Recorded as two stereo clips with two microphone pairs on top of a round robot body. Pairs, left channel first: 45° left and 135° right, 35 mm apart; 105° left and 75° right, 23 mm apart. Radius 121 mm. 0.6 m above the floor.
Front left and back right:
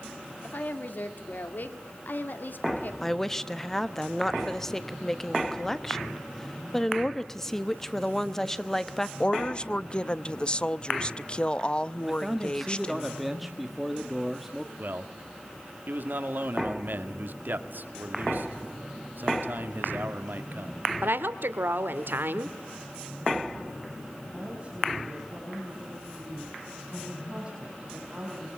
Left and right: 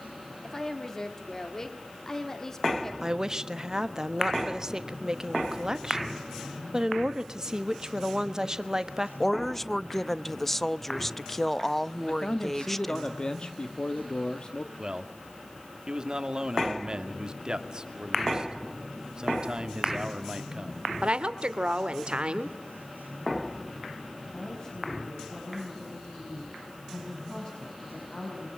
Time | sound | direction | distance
0.4 | a woman speaking | 40° left | 2 m
3.0 | a woman speaking | 20° right | 1.4 m
9.2 | a woman speaking | 45° left | 0.8 m
12.1 | a man speaking | 135° left | 1.8 m
14.8 | a man speaking | 125° right | 2 m
21.0 | a woman speaking | 115° right | 2.0 m
24.3 | a woman speaking | 160° left | 5.5 m